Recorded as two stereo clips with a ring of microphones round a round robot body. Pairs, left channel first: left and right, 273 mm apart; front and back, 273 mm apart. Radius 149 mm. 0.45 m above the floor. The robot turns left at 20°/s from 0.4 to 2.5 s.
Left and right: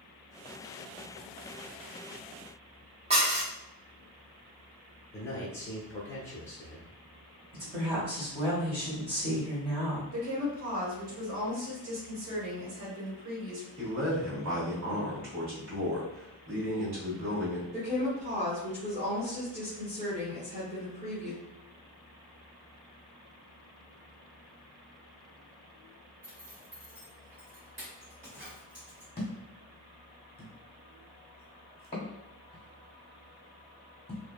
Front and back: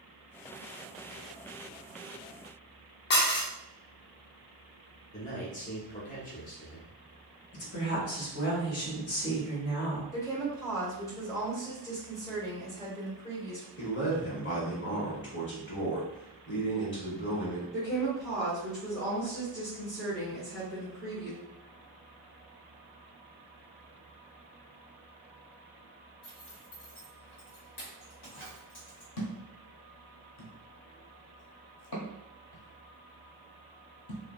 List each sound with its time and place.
3.1 s dishes clattering: 30° right, 0.6 m
5.1 s a man speaking: 20° left, 0.8 m
7.5 s a woman speaking: 20° right, 1.3 m
10.1 s a woman speaking: 75° right, 1.7 m
13.8 s a man speaking: 45° right, 1.5 m
17.7 s a woman speaking: 95° right, 1.3 m
26.2 s a zipper: 30° right, 1.6 m
29.2 s a thud: 20° left, 0.8 m